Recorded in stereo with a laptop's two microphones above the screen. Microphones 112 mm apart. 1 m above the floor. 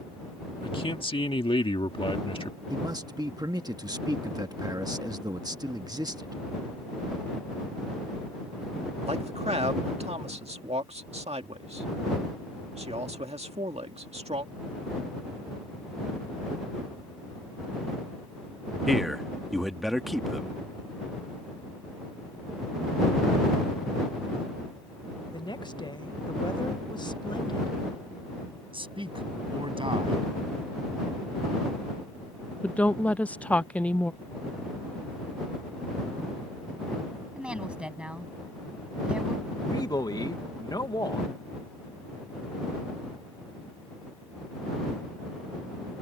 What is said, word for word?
I can't see any lady, replied Mister He must be permitted to speak of that Paris as though it still existed. Like the crab, Thomas's walks sideways. She also has forelegs, strong. Here, you had better keep them. The next day, the weather was splendid. Speak or die. But don't let us talk anymore. The man was dead now. There were... We believe no more.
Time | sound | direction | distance
0.6 | a man speaking | 50° left (ahead or behind) | ?
2.7 | a man speaking | 35° right (ahead or behind) | ?
9.1 | a man speaking | 70° right (ahead or behind) | ?
18.9 | a man speaking | centre (ahead or behind) | ?
25.3 | a woman speaking | 40° left (ahead or behind) | ?
28.7 | a man speaking | 50° right (ahead or behind) | ?
32.6 | a woman speaking | 10° left (ahead or behind) | ?
37.4 | a woman speaking | 10° right (ahead or behind) | ?
39.5 | a man speaking | 35° left (ahead or behind) | ?